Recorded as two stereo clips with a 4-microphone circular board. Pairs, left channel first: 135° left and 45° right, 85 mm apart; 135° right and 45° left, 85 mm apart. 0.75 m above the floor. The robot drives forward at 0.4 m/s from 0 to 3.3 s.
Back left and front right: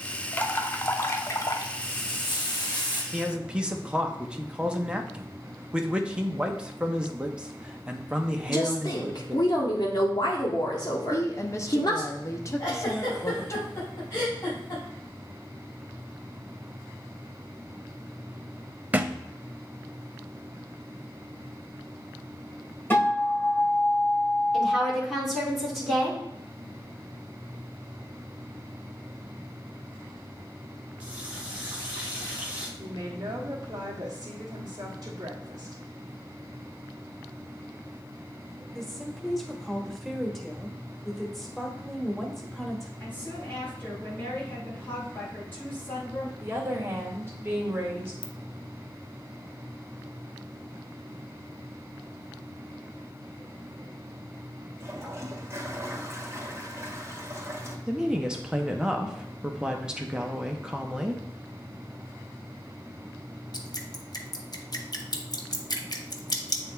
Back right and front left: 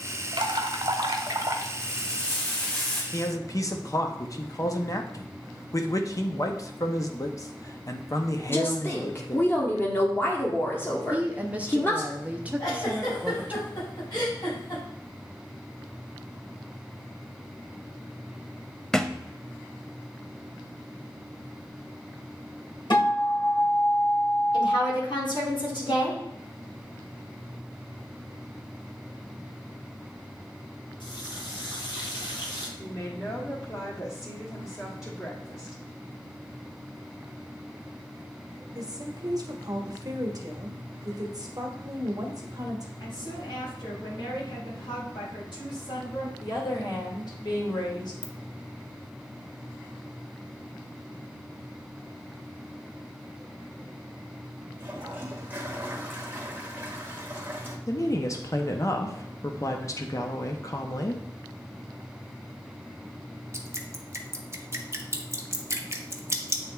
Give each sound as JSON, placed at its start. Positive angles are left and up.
{"t": 0.3, "sound": "dripping", "azimuth_deg": 65, "distance_m": 1.1}
{"t": 1.8, "sound": "frying", "azimuth_deg": 150, "distance_m": 1.5}
{"t": 3.1, "sound": "a man speaking", "azimuth_deg": -110, "distance_m": 0.7}
{"t": 8.5, "sound": "a woman speaking", "azimuth_deg": 165, "distance_m": 1.6}
{"t": 11.1, "sound": "a woman speaking", "azimuth_deg": 110, "distance_m": 0.8}
{"t": 12.6, "sound": "a giggle", "azimuth_deg": -175, "distance_m": 4.0}
{"t": 18.9, "sound": "a thud", "azimuth_deg": -60, "distance_m": 0.5}
{"t": 22.9, "sound": "a guitar", "azimuth_deg": -160, "distance_m": 3.0}
{"t": 24.5, "sound": "a woman speaking", "azimuth_deg": -135, "distance_m": 2.5}
{"t": 31.0, "sound": "a running tap", "azimuth_deg": -120, "distance_m": 1.8}
{"t": 32.8, "sound": "a woman speaking", "azimuth_deg": -85, "distance_m": 1.6}
{"t": 38.8, "sound": "a woman speaking", "azimuth_deg": 50, "distance_m": 1.2}
{"t": 43.0, "sound": "a woman speaking", "azimuth_deg": -160, "distance_m": 3.5}
{"t": 46.4, "sound": "a woman speaking", "azimuth_deg": -105, "distance_m": 2.0}
{"t": 48.2, "sound": "a ringtone", "azimuth_deg": 110, "distance_m": 0.8}
{"t": 54.8, "sound": "a toilet flushing", "azimuth_deg": -10, "distance_m": 1.0}
{"t": 57.9, "sound": "a woman speaking", "azimuth_deg": -120, "distance_m": 0.7}
{"t": 63.5, "sound": "dripping", "azimuth_deg": 100, "distance_m": 0.8}